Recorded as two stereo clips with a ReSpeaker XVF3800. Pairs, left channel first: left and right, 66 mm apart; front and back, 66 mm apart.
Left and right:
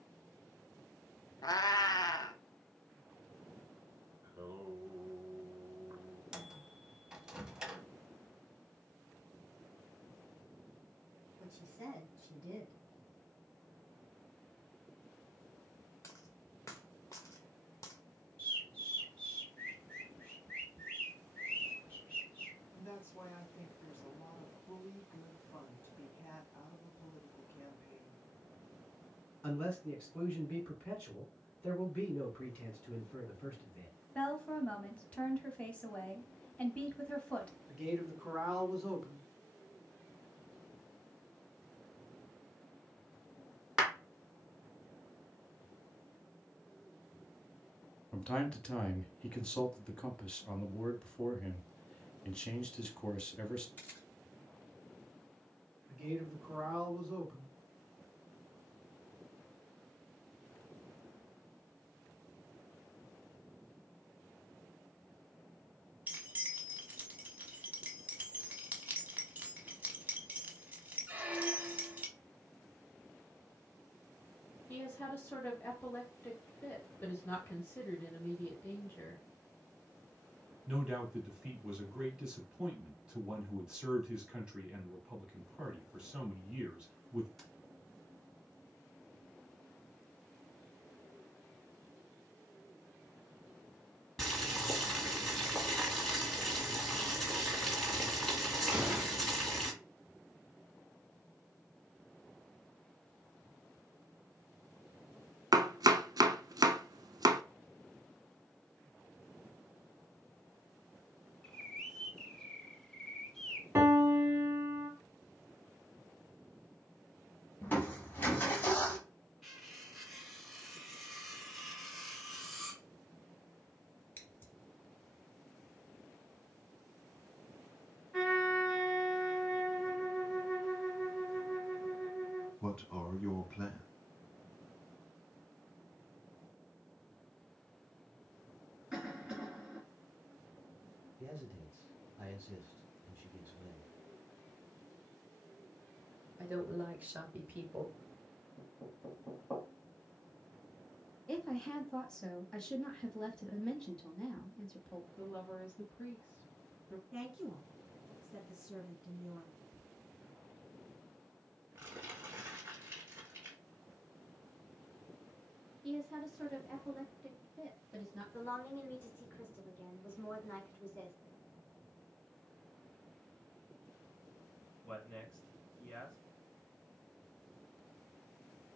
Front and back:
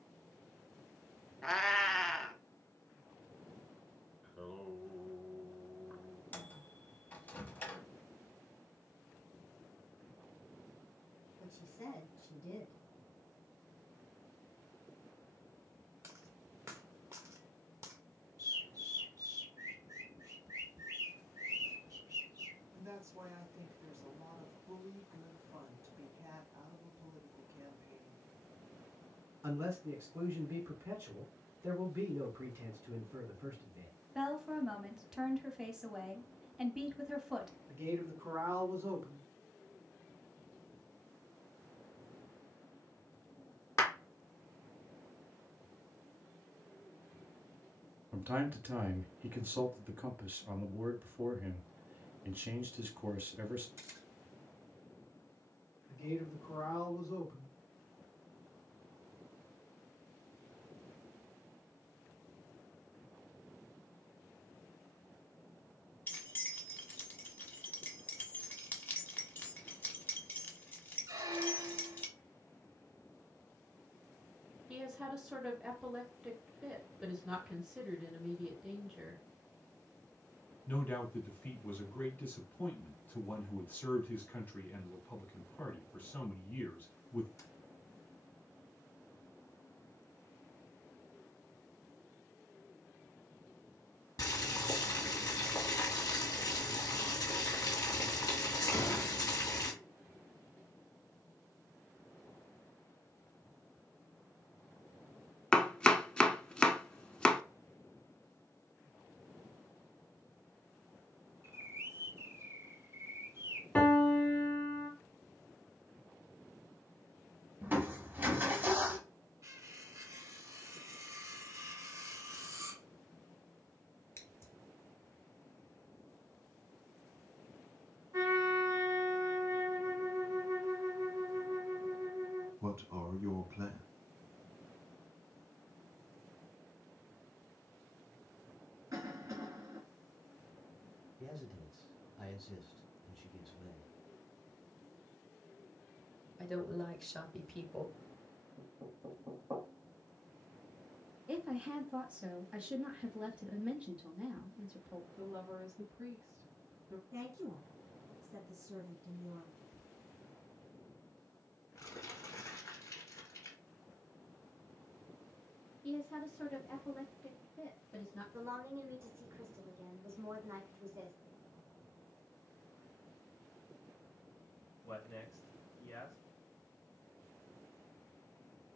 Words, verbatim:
Ah! Hello. But she said she did. And that's why I think there's a lot of bully good fun to be had out of a political campaign. Unless the exclusion be perpetual, there will be no pretense to infer the first advantage. Belle for a moment turned her face away and beat with her foot. The gate of the corral was open. From time to time, he consulted the compass on the board before him and changed his course ever so. The gate of the corral was open. He has had a sort of epileptic fit, but is not considered in immediate danger. No doubt the defeat was a great disappointment to one who had served his country and the Republican Party for so many years with What are your plans? He hesitates. I insist, and she gives way. I don't like shoppy people. If I had thought so, I should not have left it unmentioned till now, answered Polk. The lover is the priest. The Thank you, said the servant demurely. He has had a sort of epileptic fit, but is not. The longing in me to see Crystal again was more than I could resist. What next? He asked.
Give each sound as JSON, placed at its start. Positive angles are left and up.
{"t": 1.4, "sound": "a cat meowing", "azimuth_deg": 85, "distance_m": 0.5}
{"t": 4.2, "sound": "singing", "azimuth_deg": -85, "distance_m": 1.0}
{"t": 6.3, "sound": "a microwave", "azimuth_deg": -25, "distance_m": 0.9}
{"t": 11.4, "sound": "a woman speaking", "azimuth_deg": -25, "distance_m": 1.8}
{"t": 16.0, "sound": "a dropped coin", "azimuth_deg": 135, "distance_m": 1.1}
{"t": 18.4, "sound": "a bird", "azimuth_deg": 160, "distance_m": 2.0}
{"t": 22.7, "sound": "a woman speaking", "azimuth_deg": 145, "distance_m": 2.0}
{"t": 29.4, "sound": "a man speaking", "azimuth_deg": 160, "distance_m": 2.0}
{"t": 34.1, "sound": "a woman speaking", "azimuth_deg": 105, "distance_m": 1.1}
{"t": 37.7, "sound": "a man speaking", "azimuth_deg": -175, "distance_m": 1.2}
{"t": 43.8, "sound": "a clap", "azimuth_deg": -10, "distance_m": 1.9}
{"t": 48.1, "sound": "a man speaking", "azimuth_deg": 150, "distance_m": 1.1}
{"t": 53.8, "sound": "a camera shutter", "azimuth_deg": 150, "distance_m": 2.5}
{"t": 55.9, "sound": "a man speaking", "azimuth_deg": -5, "distance_m": 2.0}
{"t": 66.1, "sound": "keys jangling", "azimuth_deg": -40, "distance_m": 1.0}
{"t": 71.1, "sound": "a squeak", "azimuth_deg": -155, "distance_m": 0.5}
{"t": 74.7, "sound": "a woman speaking", "azimuth_deg": 110, "distance_m": 1.5}
{"t": 80.7, "sound": "a man speaking", "azimuth_deg": -25, "distance_m": 1.6}
{"t": 87.4, "sound": "keys jangling", "azimuth_deg": 5, "distance_m": 1.5}
{"t": 94.2, "sound": "boiling", "azimuth_deg": 0, "distance_m": 2.0}
{"t": 98.7, "sound": "a gunshot", "azimuth_deg": -25, "distance_m": 1.1}
{"t": 105.5, "sound": "chopping", "azimuth_deg": -75, "distance_m": 0.6}
{"t": 111.4, "sound": "a bird", "azimuth_deg": 165, "distance_m": 1.0}
{"t": 113.8, "sound": "a piano", "azimuth_deg": -55, "distance_m": 1.0}
{"t": 117.6, "sound": "crushing", "azimuth_deg": 135, "distance_m": 1.2}
{"t": 119.4, "sound": "cutlery clinking", "azimuth_deg": 180, "distance_m": 1.2}
{"t": 124.2, "sound": "scissors", "azimuth_deg": 35, "distance_m": 1.2}
{"t": 128.1, "sound": "a trumpet", "azimuth_deg": 175, "distance_m": 2.5}
{"t": 132.6, "sound": "a man speaking", "azimuth_deg": 160, "distance_m": 1.5}
{"t": 138.9, "sound": "a cough", "azimuth_deg": 180, "distance_m": 2.0}
{"t": 141.2, "sound": "a man speaking", "azimuth_deg": -80, "distance_m": 1.7}
{"t": 146.4, "sound": "a woman speaking", "azimuth_deg": -85, "distance_m": 1.2}
{"t": 148.6, "sound": "knocking", "azimuth_deg": 175, "distance_m": 1.7}
{"t": 151.3, "sound": "a woman speaking", "azimuth_deg": 150, "distance_m": 1.0}
{"t": 155.2, "sound": "a woman speaking", "azimuth_deg": 145, "distance_m": 2.0}
{"t": 157.1, "sound": "a woman speaking", "azimuth_deg": -165, "distance_m": 1.7}
{"t": 159.7, "sound": "crumpling", "azimuth_deg": -30, "distance_m": 2.0}
{"t": 165.8, "sound": "a woman speaking", "azimuth_deg": -5, "distance_m": 1.3}
{"t": 168.3, "sound": "a woman speaking", "azimuth_deg": 145, "distance_m": 2.5}
{"t": 174.8, "sound": "a man speaking", "azimuth_deg": 10, "distance_m": 2.0}